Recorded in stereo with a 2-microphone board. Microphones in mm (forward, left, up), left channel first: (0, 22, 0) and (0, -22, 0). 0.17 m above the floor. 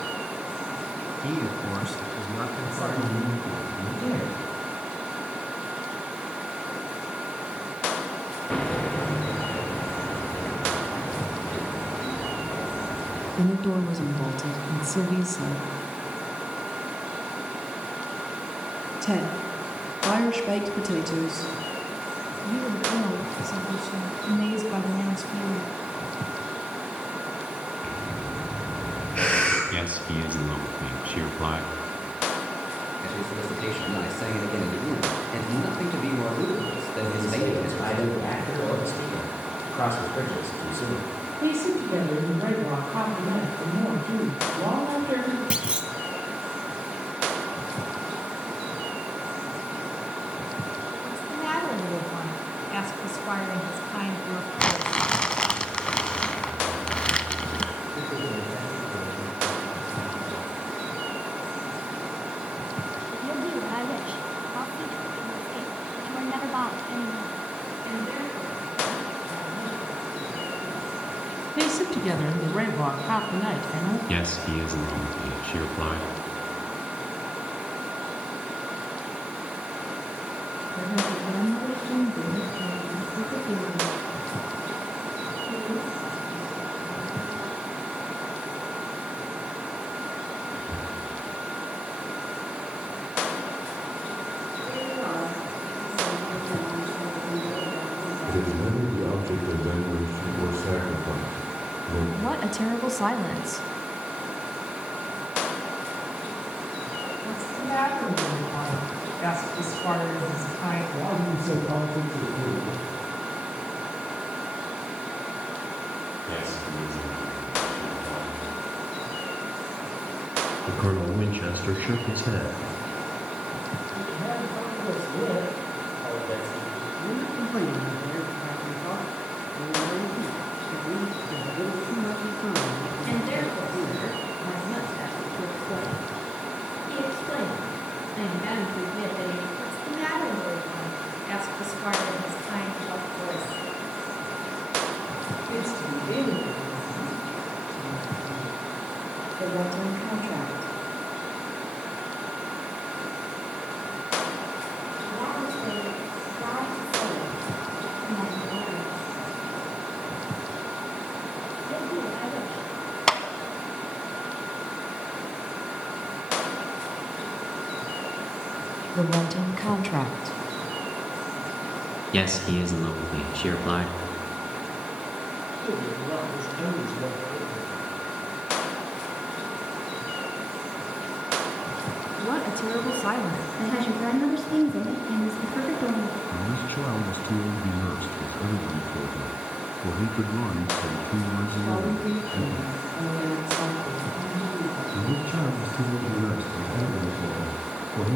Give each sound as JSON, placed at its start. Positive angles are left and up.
{"t": 1.2, "sound": "a man speaking", "side_deg": -20, "distance_m": 1.2}
{"t": 2.6, "sound": "a man speaking", "side_deg": 80, "distance_m": 9.5}
{"t": 8.5, "sound": "footsteps", "side_deg": 25, "distance_m": 1.3}
{"t": 13.4, "sound": "a woman speaking", "side_deg": 10, "distance_m": 1.4}
{"t": 19.0, "sound": "a woman speaking", "side_deg": -10, "distance_m": 1.6}
{"t": 22.4, "sound": "a woman speaking", "side_deg": 5, "distance_m": 1.4}
{"t": 27.8, "sound": "breathing", "side_deg": 30, "distance_m": 3.0}
{"t": 29.7, "sound": "a man speaking", "side_deg": -30, "distance_m": 1.1}
{"t": 33.0, "sound": "a man speaking", "side_deg": 5, "distance_m": 3.5}
{"t": 37.1, "sound": "a man speaking", "side_deg": 70, "distance_m": 5.0}
{"t": 41.4, "sound": "a woman speaking", "side_deg": -60, "distance_m": 5.5}
{"t": 45.5, "sound": "a clunk", "side_deg": -20, "distance_m": 0.8}
{"t": 51.0, "sound": "a woman speaking", "side_deg": 20, "distance_m": 1.6}
{"t": 54.6, "sound": "crumpling", "side_deg": 25, "distance_m": 0.7}
{"t": 57.9, "sound": "a man speaking", "side_deg": -15, "distance_m": 5.5}
{"t": 63.1, "sound": "a woman speaking", "side_deg": -25, "distance_m": 1.1}
{"t": 67.8, "sound": "a woman speaking", "side_deg": -60, "distance_m": 4.0}
{"t": 71.6, "sound": "a woman speaking", "side_deg": 0, "distance_m": 1.1}
{"t": 74.1, "sound": "a man speaking", "side_deg": 30, "distance_m": 1.4}
{"t": 80.8, "sound": "a woman speaking", "side_deg": 50, "distance_m": 2.5}
{"t": 85.5, "sound": "a woman speaking", "side_deg": -55, "distance_m": 8.0}
{"t": 90.5, "sound": "whispering", "side_deg": 10, "distance_m": 4.5}
{"t": 94.7, "sound": "a woman speaking", "side_deg": -40, "distance_m": 8.5}
{"t": 98.3, "sound": "a man speaking", "side_deg": -70, "distance_m": 4.5}
{"t": 102.2, "sound": "a woman speaking", "side_deg": 5, "distance_m": 1.1}
{"t": 107.2, "sound": "a woman speaking", "side_deg": 80, "distance_m": 9.5}
{"t": 110.9, "sound": "a man speaking", "side_deg": -50, "distance_m": 3.5}
{"t": 116.3, "sound": "a man speaking", "side_deg": 65, "distance_m": 6.0}
{"t": 120.7, "sound": "a man speaking", "side_deg": -35, "distance_m": 1.9}
{"t": 124.0, "sound": "a man speaking", "side_deg": 50, "distance_m": 4.5}
{"t": 127.0, "sound": "a man speaking", "side_deg": 60, "distance_m": 2.5}
{"t": 133.1, "sound": "a woman speaking", "side_deg": 50, "distance_m": 3.0}
{"t": 139.6, "sound": "a woman speaking", "side_deg": -10, "distance_m": 3.5}
{"t": 145.5, "sound": "a woman speaking", "side_deg": 75, "distance_m": 5.0}
{"t": 149.4, "sound": "a woman speaking", "side_deg": -65, "distance_m": 3.5}
{"t": 155.1, "sound": "a woman speaking", "side_deg": -45, "distance_m": 6.5}
{"t": 161.6, "sound": "a woman speaking", "side_deg": 35, "distance_m": 3.5}
{"t": 163.1, "sound": "a clap", "side_deg": 15, "distance_m": 1.0}
{"t": 168.9, "sound": "a woman speaking", "side_deg": 10, "distance_m": 1.1}
{"t": 172.1, "sound": "a man speaking", "side_deg": 20, "distance_m": 1.7}
{"t": 175.6, "sound": "a man speaking", "side_deg": -15, "distance_m": 4.5}
{"t": 182.2, "sound": "a woman speaking", "side_deg": 30, "distance_m": 1.6}
{"t": 183.6, "sound": "a woman speaking", "side_deg": -5, "distance_m": 2.5}
{"t": 186.3, "sound": "a man speaking", "side_deg": 45, "distance_m": 1.3}
{"t": 191.7, "sound": "a woman speaking", "side_deg": -15, "distance_m": 5.0}
{"t": 194.9, "sound": "a man speaking", "side_deg": -35, "distance_m": 1.8}